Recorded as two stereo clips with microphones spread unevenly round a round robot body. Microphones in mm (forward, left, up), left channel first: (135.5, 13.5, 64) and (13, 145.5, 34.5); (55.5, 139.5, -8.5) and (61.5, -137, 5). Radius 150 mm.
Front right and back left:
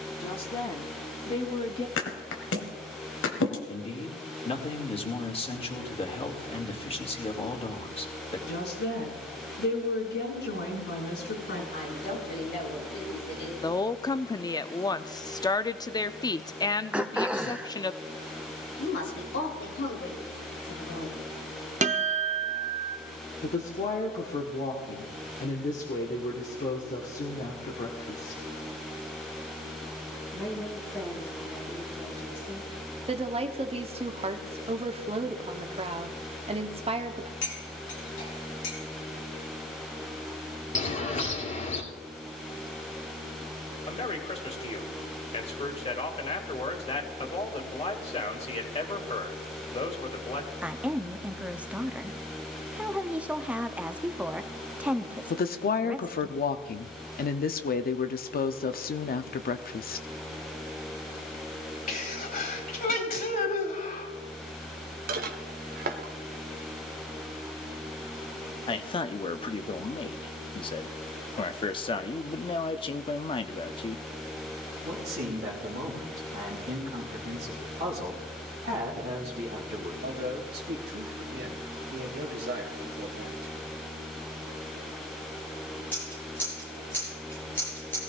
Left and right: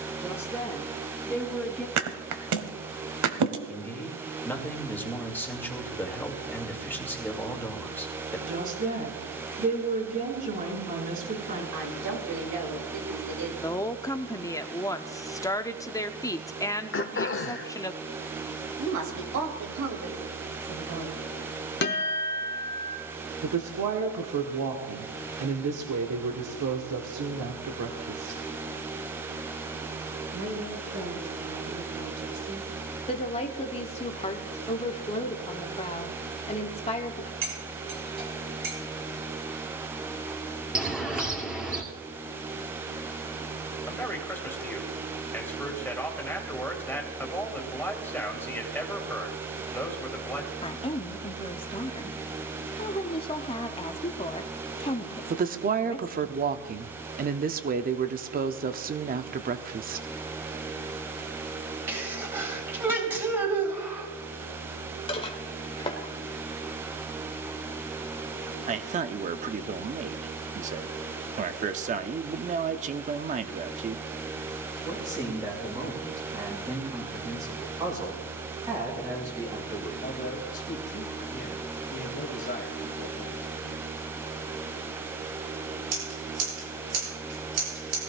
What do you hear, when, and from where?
0.2 s a woman speaking: 15° left, 1.5 m
2.0 s a thud: 70° right, 1.4 m
3.7 s a man speaking: 10° left, 2.5 m
8.5 s a woman speaking: 35° right, 6 m
11.7 s a woman speaking: 100° right, 5.5 m
13.6 s a woman speaking: 25° left, 0.7 m
16.9 s throat clearing: 55° left, 1.1 m
18.8 s a woman speaking: 75° right, 2.5 m
21.8 s a guitar: 130° left, 1.0 m
23.4 s a woman speaking: 95° right, 1.4 m
30.3 s a woman speaking: 135° right, 5 m
33.1 s a woman speaking: 150° left, 1.0 m
37.4 s cutlery clinking: 50° right, 4 m
40.8 s a bird: straight ahead, 2.5 m
43.9 s a man speaking: 10° left, 2.5 m
50.6 s a woman speaking: 95° left, 0.9 m
55.3 s a woman speaking: 45° right, 0.8 m
61.9 s a sneeze: 15° right, 3.5 m
65.1 s dishes clattering: 165° left, 0.9 m
68.7 s a man speaking: 85° right, 0.6 m
74.8 s a man speaking: 165° right, 4.5 m
80.0 s a man speaking: 155° left, 2.5 m
85.9 s scissors: 130° right, 7.5 m